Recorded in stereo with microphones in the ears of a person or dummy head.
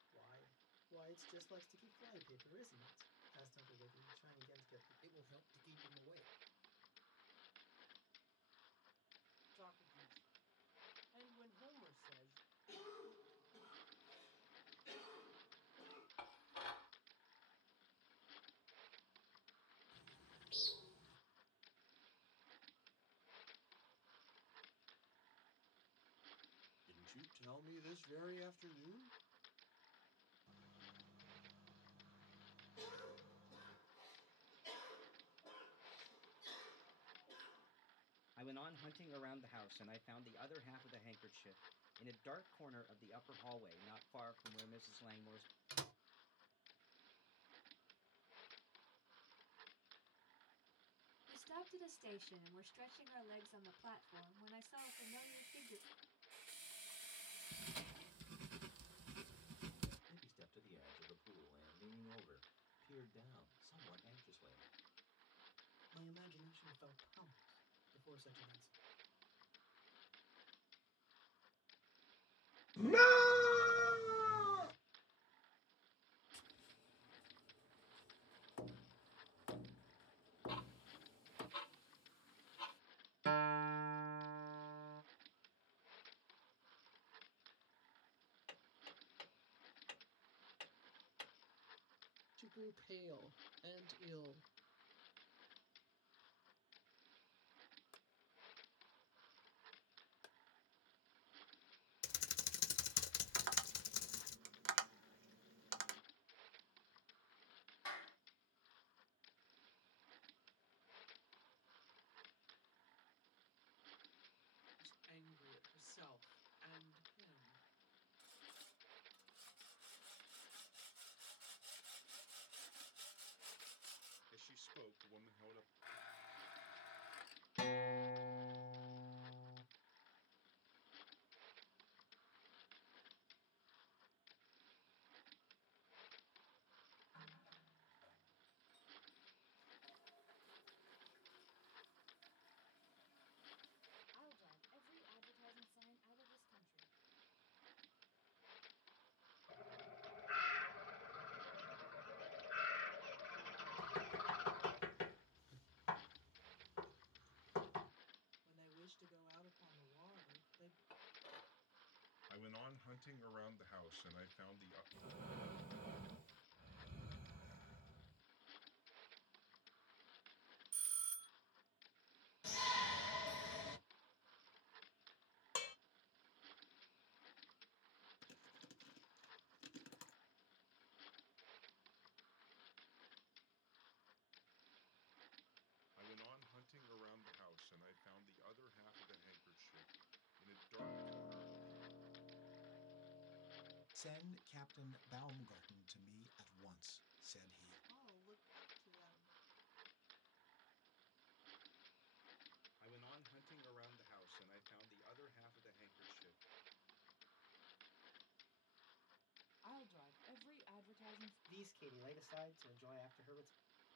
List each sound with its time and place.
0.1 s a man speaking: 55° left (ahead or behind), 1.7 m
5.0 s a man speaking: 50° right (ahead or behind), 1.1 m
9.6 s a man speaking: 10° right (ahead or behind), 1.2 m
12.7 s a cough: 15° left (ahead or behind), 1.5 m
16.2 s dishes clattering: 25° left (ahead or behind), 2 m
19.9 s a bird: 45° left (ahead or behind), 1.7 m
26.9 s a man speaking: 60° left (ahead or behind), 1.6 m
30.5 s a microwave: 45° right (ahead or behind), 1.2 m
32.8 s a cough: 15° left (ahead or behind), 1.8 m
38.4 s a man speaking: 10° left (ahead or behind), 0.6 m
44.5 s a microwave: 55° right (ahead or behind), 0.9 m
51.3 s a woman speaking: 70° right (ahead or behind), 1.1 m
54.8 s a squeak: 5° right (ahead or behind), 0.8 m
57.5 s writing: 70° right (ahead or behind), 0.7 m
60.1 s a man speaking: 15° left (ahead or behind), 1.4 m
65.9 s a man speaking: 35° left (ahead or behind), 1.8 m
72.8 s a scream: 15° left (ahead or behind), 0.9 m
76.3 s tapping: 50° left (ahead or behind), 1.9 m
80.5 s ticking: 20° left (ahead or behind), 0.8 m
83.2 s a guitar: 40° right (ahead or behind), 0.6 m
88.5 s hammering: 35° left (ahead or behind), 1.7 m
92.4 s a woman speaking: 20° right (ahead or behind), 0.6 m
97.9 s chopping: 70° left (ahead or behind), 0.7 m
102.0 s typing on a keyboard: 80° left, 0.8 m
103.3 s tapping: 55° right (ahead or behind), 0.7 m
107.8 s a clap: 20° left (ahead or behind), 1.7 m
114.8 s a woman speaking: 35° left (ahead or behind), 1.8 m
118.2 s sawing: 5° right (ahead or behind), 1.4 m
124.3 s a man speaking: 45° right (ahead or behind), 0.6 m
125.8 s a blender: 60° left (ahead or behind), 0.8 m
127.6 s a guitar: 35° left (ahead or behind), 0.7 m
137.1 s a running tap: 15° left (ahead or behind), 2 m
144.1 s a woman speaking: 40° left (ahead or behind), 1.8 m
149.5 s a bird: 60° left (ahead or behind), 2 m
153.8 s knocking: 60° left (ahead or behind), 1.8 m
158.4 s a woman speaking: 25° right (ahead or behind), 1.0 m
160.9 s dishes clattering: 35° left (ahead or behind), 1.4 m
162.3 s a man speaking: 65° left (ahead or behind), 1.1 m
164.9 s breathing: 20° right (ahead or behind), 1.0 m
170.7 s a bell: 35° right (ahead or behind), 1.1 m
172.4 s a shout: 65° left (ahead or behind), 2.0 m
175.6 s dishes clattering: 40° left (ahead or behind), 0.5 m
178.2 s chewing: 60° left (ahead or behind), 1.1 m
186.0 s a man speaking: 70° right (ahead or behind), 0.6 m
190.8 s a piano: 40° left (ahead or behind), 0.9 m
193.9 s a man speaking: 60° left (ahead or behind), 0.8 m
197.9 s a woman speaking: 65° left (ahead or behind), 1.9 m
202.8 s a man speaking: 55° left (ahead or behind), 1.0 m
209.6 s a woman speaking: 25° left (ahead or behind), 1.0 m
211.5 s a man speaking: 40° left (ahead or behind), 1.3 m